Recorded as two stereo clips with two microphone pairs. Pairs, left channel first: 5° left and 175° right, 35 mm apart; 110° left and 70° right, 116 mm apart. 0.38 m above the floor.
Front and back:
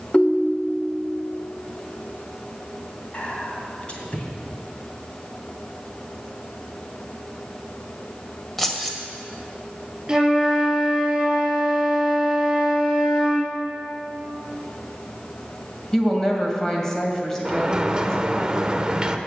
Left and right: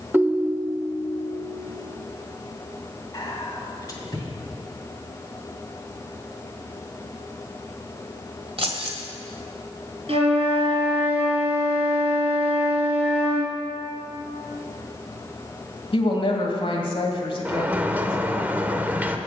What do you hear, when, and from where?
0.1 s a ringtone: 5° right, 0.7 m
3.1 s whispering: 55° left, 2 m
8.6 s keys jangling: 75° right, 1.4 m
10.1 s a flute: 100° right, 3 m
15.9 s a woman speaking: 85° left, 1.8 m
17.4 s a sliding door: 135° right, 0.5 m